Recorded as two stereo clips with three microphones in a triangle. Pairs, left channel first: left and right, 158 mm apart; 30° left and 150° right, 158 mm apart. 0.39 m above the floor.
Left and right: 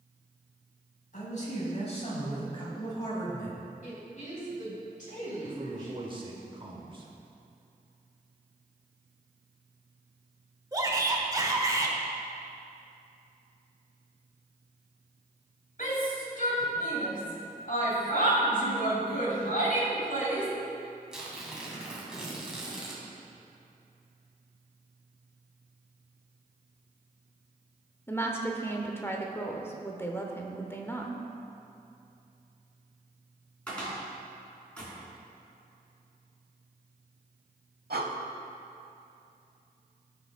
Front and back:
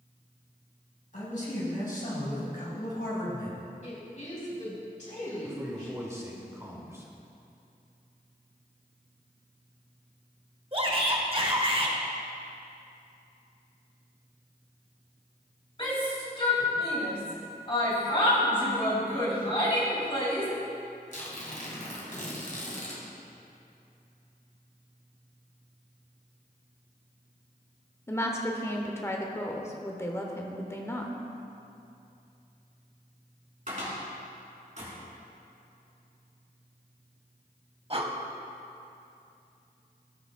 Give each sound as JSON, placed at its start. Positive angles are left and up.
{"t": 1.1, "sound": "a man speaking", "azimuth_deg": 60, "distance_m": 3.0}
{"t": 3.8, "sound": "a woman speaking", "azimuth_deg": 60, "distance_m": 3.0}
{"t": 5.4, "sound": "a man speaking", "azimuth_deg": -95, "distance_m": 1.2}
{"t": 10.7, "sound": "a shout", "azimuth_deg": -140, "distance_m": 1.2}
{"t": 15.8, "sound": "a shout", "azimuth_deg": 75, "distance_m": 3.0}
{"t": 21.1, "sound": "tearing paper", "azimuth_deg": -5, "distance_m": 1.9}
{"t": 28.1, "sound": "a woman speaking", "azimuth_deg": 55, "distance_m": 0.8}
{"t": 33.7, "sound": "a cupboard door", "azimuth_deg": 175, "distance_m": 3.0}
{"t": 37.9, "sound": "breathing", "azimuth_deg": -95, "distance_m": 0.7}